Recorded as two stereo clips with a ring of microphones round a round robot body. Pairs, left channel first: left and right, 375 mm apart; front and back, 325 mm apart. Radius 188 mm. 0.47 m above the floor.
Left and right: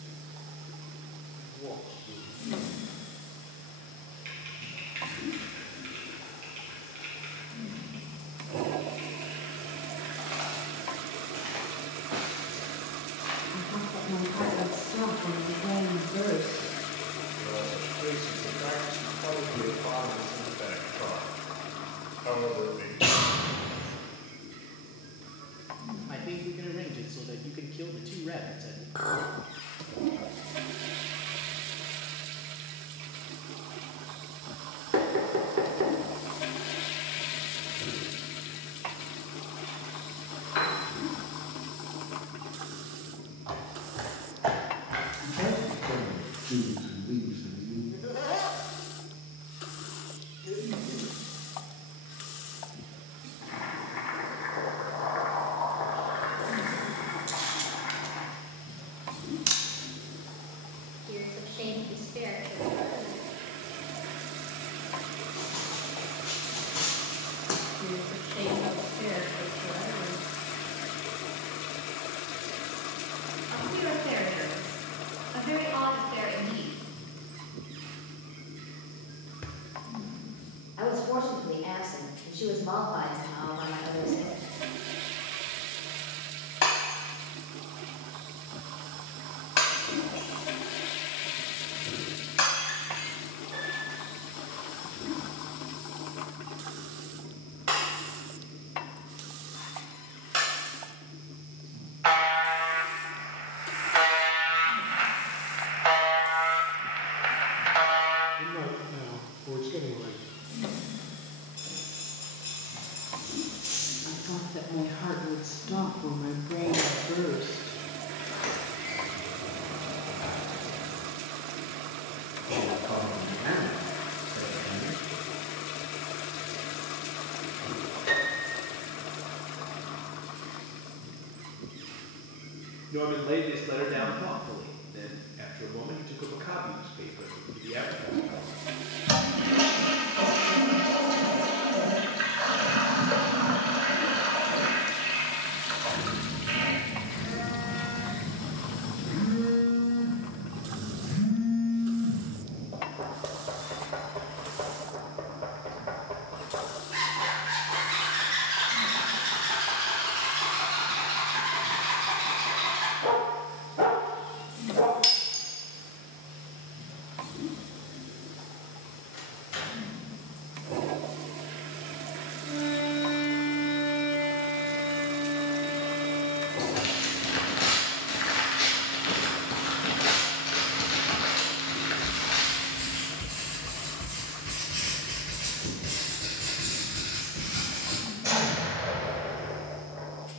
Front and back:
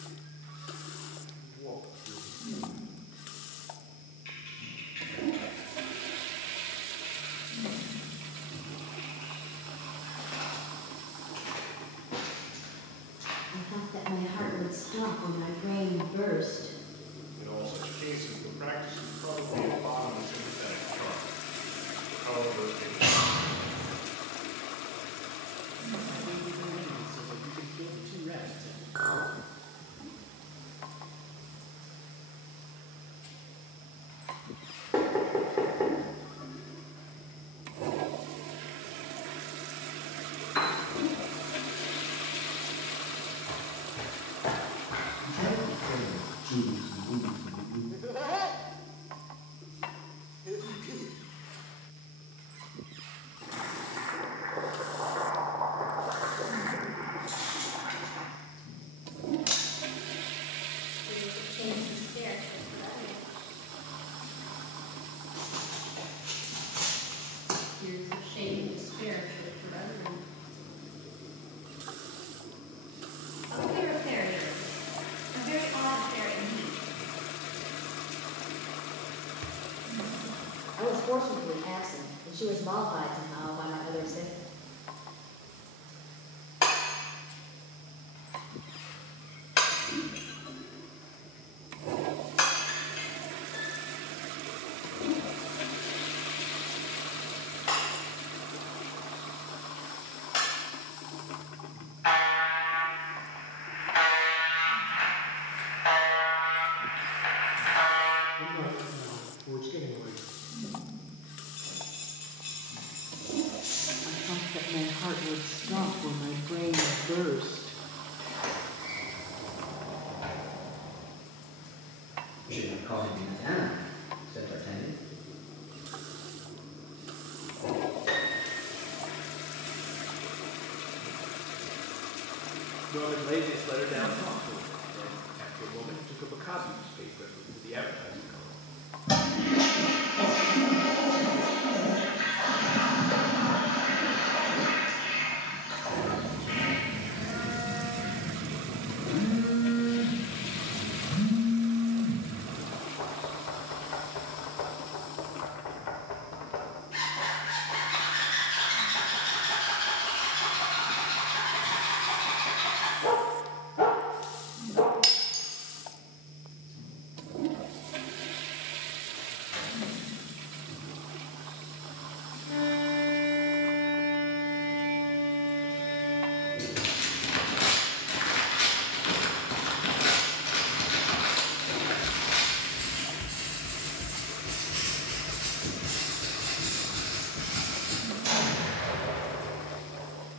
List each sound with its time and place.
1.4 s a man speaking: 5° left, 1.4 m
4.2 s typing on a keyboard: 70° right, 2.5 m
10.2 s footsteps: 95° right, 3 m; by 13.4 s 50° right, 2 m
13.5 s a woman speaking: 45° left, 1.3 m
17.4 s a man speaking: 155° left, 1.7 m
23.0 s an explosion: 165° left, 2.5 m
26.1 s a man speaking: 175° left, 0.7 m
28.9 s a clink: 165° left, 0.8 m
34.9 s knocking: 105° right, 1.1 m
40.5 s a piano: 80° left, 2.5 m
43.5 s footsteps: 130° right, 0.9 m; by 46.1 s 45° right, 3 m
45.2 s a man speaking: 5° right, 2.5 m
47.9 s laughter: 100° left, 1.0 m
53.4 s boiling: 105° left, 1.1 m
57.3 s a camera shutter: 100° right, 0.7 m
61.0 s a woman speaking: 35° right, 0.9 m
65.3 s running footsteps: 135° left, 2.5 m; by 67.6 s 150° left, 1.2 m
67.7 s a woman speaking: 175° right, 3 m
73.5 s a woman speaking: 130° right, 1.5 m
79.4 s a thud: 175° left, 0.6 m
80.8 s a woman speaking: 90° left, 1.7 m
86.6 s breaking glass: 40° left, 1.5 m
93.5 s a piano: 75° right, 1.8 m
97.7 s breaking glass: 35° right, 1.6 m
102.0 s a buzzer: 65° right, 0.8 m
108.4 s a man speaking: 5° left, 0.9 m
111.6 s a dropped coin: 5° right, 2 m
114.0 s a woman speaking: 100° left, 0.7 m
116.7 s a camera shutter: 20° left, 2.5 m
118.2 s a sliding door: 105° left, 3 m
122.5 s a man speaking: 80° right, 2.5 m
128.1 s a piano: 35° left, 2 m
132.9 s a man speaking: 95° right, 0.7 m
139.1 s a toilet flushing: 80° right, 1.2 m
145.9 s a phone buzzing: 55° left, 2 m
152.7 s knocking: 20° right, 0.9 m
156.9 s a zipper: 70° right, 3 m
163.0 s a dog barking: 45° right, 3 m
165.0 s breaking glass: 165° left, 0.9 m
169.1 s a microwave: 45° left, 2.5 m
172.5 s a violin: 15° right, 1.3 m
176.6 s tearing paper: 35° left, 1.4 m
182.0 s writing: 155° right, 3.5 m
188.2 s an explosion: 170° right, 1.2 m